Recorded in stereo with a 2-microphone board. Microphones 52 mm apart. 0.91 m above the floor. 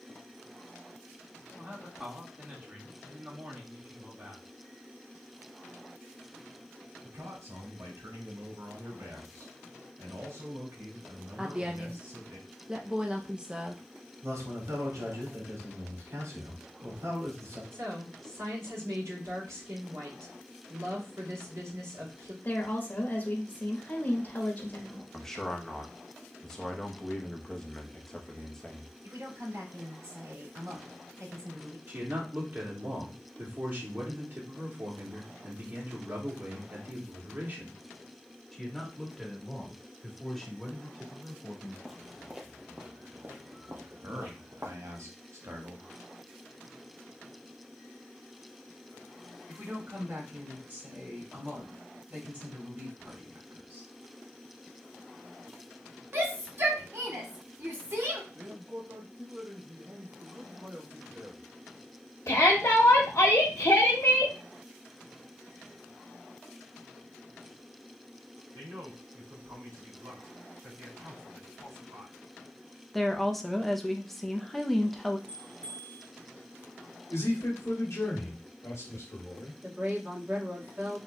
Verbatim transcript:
We'll have a cup in a drink, and in the morning you can go back. The cot some by turning them over on their backs, and also located a number At the of onions. Nests of eggs. Let boil up and serve. Thus, when Othello judges, that is known as Cassio, Othello is the subject. So, science has made your dark skin white. Love for this business of... They are also, as we've seen, highly intelligent animals. I'm sure I'm not. And so I don't believe in imprisonment, except for the insane. If we don't come back in and say, I'm up, taking some meat. She had not looked at it long before she wetted the tip of her forefinger and began to rub away at the obliteration. She had not looked at it long before she wetted the tip of her forefinger. Her? I asked, startled. If we don't come back in and say, I'm on, they can send a relief party after us. Mister Penis! You see? ten dollars? Are you kidding me? They know you could tell me to be blunt, but the account for it is falsified. They are also, as we have seen, highly intelligent. Is he fit for the journey? Asked Mister Roy. The brave von Brederode fell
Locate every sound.
1.5 s a man speaking: 30° right (ahead or behind), 2.0 m
7.0 s a man speaking: 70° right (ahead or behind), 2.5 m
11.4 s a woman speaking: 15° right (ahead or behind), 0.5 m
14.2 s a man speaking: 80° right, 2.5 m
17.7 s a woman speaking: 75° right (ahead or behind), 2.5 m
22.4 s a woman speaking: 35° left (ahead or behind), 1.2 m
25.1 s a man speaking: 10° left (ahead or behind), 0.9 m
29.0 s a woman speaking: 80° right, 3 m
31.9 s a man speaking: 40° right (ahead or behind), 2 m
38.5 s a man speaking: centre (ahead or behind), 1.5 m
41.9 s footsteps: centre (ahead or behind), 1.1 m; by 44.7 s 60° right (ahead or behind), 1.8 m
44.0 s a man speaking: 65° right (ahead or behind), 1.2 m
49.5 s a woman speaking: 35° right (ahead or behind), 2.5 m
56.1 s a shout: 60° right (ahead or behind), 1.9 m
58.4 s a man speaking: 30° right (ahead or behind), 1.0 m
62.3 s a shout: 75° left (ahead or behind), 1.5 m
68.5 s a man speaking: 75° right (ahead or behind), 3 m
72.9 s a woman speaking: 5° left (ahead or behind), 0.6 m
75.3 s a bell: 30° left (ahead or behind), 0.7 m
77.1 s a man speaking: 65° left (ahead or behind), 1.6 m
79.6 s a woman speaking: 35° right (ahead or behind), 1.6 m